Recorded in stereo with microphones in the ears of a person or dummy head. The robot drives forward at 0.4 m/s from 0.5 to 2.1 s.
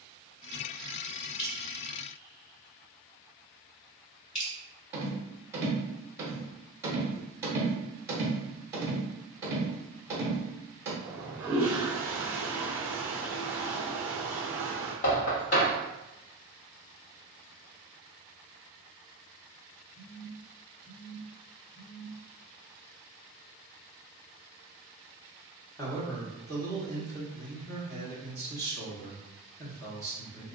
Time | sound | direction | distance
1.4 | dripping | 40° left (ahead or behind) | 1.3 m
4.9 | a rattle | 15° right (ahead or behind) | 0.9 m
11.1 | a toilet flushing | 10° right (ahead or behind) | 0.6 m
15.0 | knocking | 40° left (ahead or behind) | 1.3 m
19.9 | a phone buzzing | 15° left (ahead or behind) | 1.0 m
25.8 | a man speaking | 15° left (ahead or behind) | 0.9 m